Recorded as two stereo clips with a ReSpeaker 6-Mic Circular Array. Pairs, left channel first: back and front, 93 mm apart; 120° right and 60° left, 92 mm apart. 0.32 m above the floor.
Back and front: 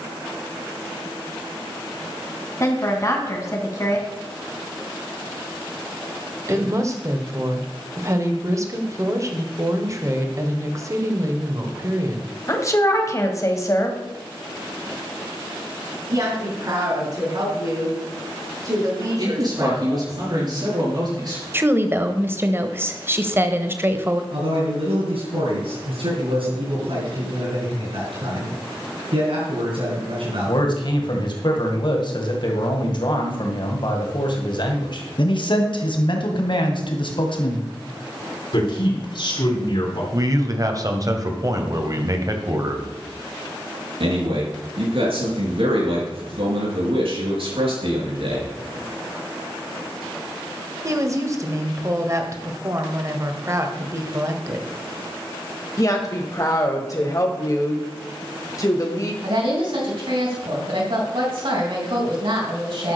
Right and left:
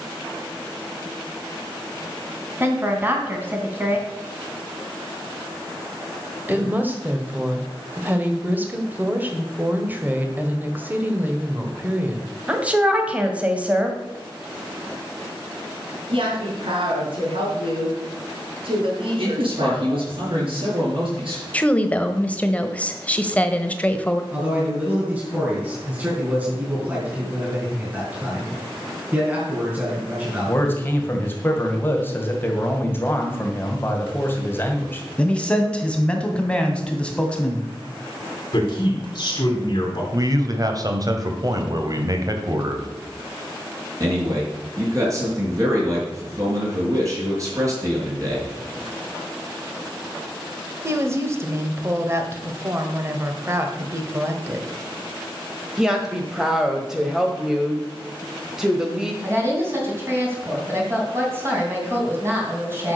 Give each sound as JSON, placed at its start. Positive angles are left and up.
{"t": 2.6, "sound": "a woman speaking", "azimuth_deg": 125, "distance_m": 2.5}
{"t": 6.5, "sound": "a woman speaking", "azimuth_deg": 5, "distance_m": 1.5}
{"t": 12.5, "sound": "a woman speaking", "azimuth_deg": 130, "distance_m": 1.7}
{"t": 16.1, "sound": "a woman speaking", "azimuth_deg": 50, "distance_m": 4.5}
{"t": 19.2, "sound": "a man speaking", "azimuth_deg": 40, "distance_m": 6.0}
{"t": 21.5, "sound": "a woman speaking", "azimuth_deg": -50, "distance_m": 1.2}
{"t": 24.3, "sound": "a man speaking", "azimuth_deg": -10, "distance_m": 6.5}
{"t": 30.5, "sound": "a man speaking", "azimuth_deg": 180, "distance_m": 2.0}
{"t": 35.2, "sound": "a man speaking", "azimuth_deg": 165, "distance_m": 2.0}
{"t": 38.5, "sound": "a man speaking", "azimuth_deg": -165, "distance_m": 3.0}
{"t": 40.1, "sound": "a man speaking", "azimuth_deg": 30, "distance_m": 1.6}
{"t": 44.0, "sound": "a man speaking", "azimuth_deg": 5, "distance_m": 5.0}
{"t": 50.8, "sound": "a woman speaking", "azimuth_deg": 20, "distance_m": 1.4}
{"t": 55.8, "sound": "a woman speaking", "azimuth_deg": 140, "distance_m": 1.4}
{"t": 59.2, "sound": "a woman speaking", "azimuth_deg": 0, "distance_m": 3.0}